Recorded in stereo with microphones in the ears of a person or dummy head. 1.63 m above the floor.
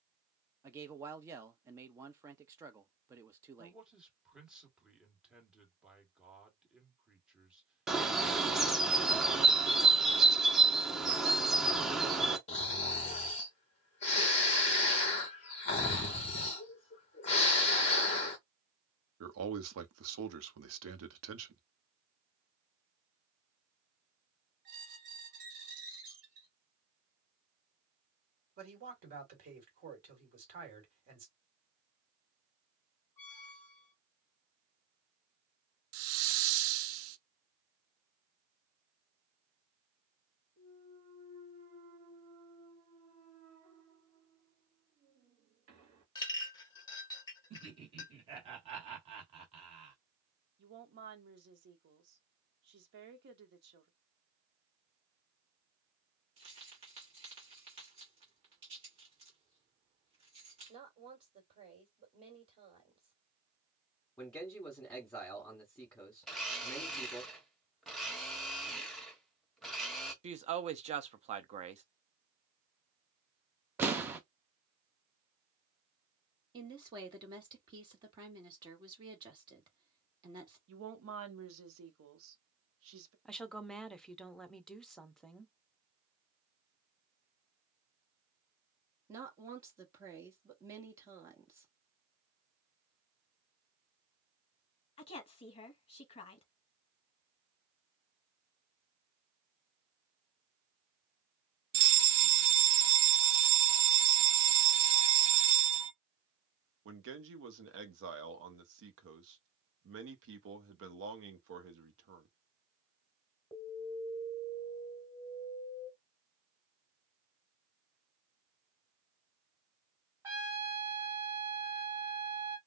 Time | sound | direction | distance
0.6 | a man speaking | 20° right (ahead or behind) | 0.5 m
3.6 | a man speaking | 5° right (ahead or behind) | 1.5 m
7.9 | a bird | centre (ahead or behind) | 0.8 m
12.5 | snoring | 35° left (ahead or behind) | 0.6 m
19.2 | a man speaking | 85° right | 0.9 m
24.6 | a squeak | 45° right (ahead or behind) | 0.7 m
28.6 | a man speaking | 45° right (ahead or behind) | 1.9 m
33.2 | a squeak | 5° left (ahead or behind) | 1.1 m
35.9 | a hiss | 70° right (ahead or behind) | 0.6 m
40.6 | a clunk | 45° right (ahead or behind) | 1.6 m
46.1 | a clink | 20° left (ahead or behind) | 0.9 m
47.5 | laughter | 30° right (ahead or behind) | 1.7 m
50.6 | a woman speaking | 60° right (ahead or behind) | 1.1 m
56.4 | keys jangling | 30° right (ahead or behind) | 1.6 m
60.7 | a woman speaking | 40° right (ahead or behind) | 1.7 m
64.2 | a man speaking | 15° left (ahead or behind) | 1.4 m
66.2 | a blender | 5° left (ahead or behind) | 1.1 m
70.2 | a woman speaking | 35° right (ahead or behind) | 0.6 m
73.8 | an explosion | 10° right (ahead or behind) | 0.6 m
76.5 | a woman speaking | 25° right (ahead or behind) | 1.7 m
80.7 | a woman speaking | 75° right (ahead or behind) | 1.0 m
83.2 | a woman speaking | 5° left (ahead or behind) | 0.7 m
89.1 | a woman speaking | 20° right (ahead or behind) | 1.4 m
95.0 | a woman speaking | 35° left (ahead or behind) | 0.8 m
101.7 | a fire alarm | 20° right (ahead or behind) | 0.8 m
106.8 | a man speaking | 70° right (ahead or behind) | 0.9 m
113.5 | an alarm | 10° left (ahead or behind) | 1.6 m
120.2 | a trumpet | 15° right (ahead or behind) | 1.3 m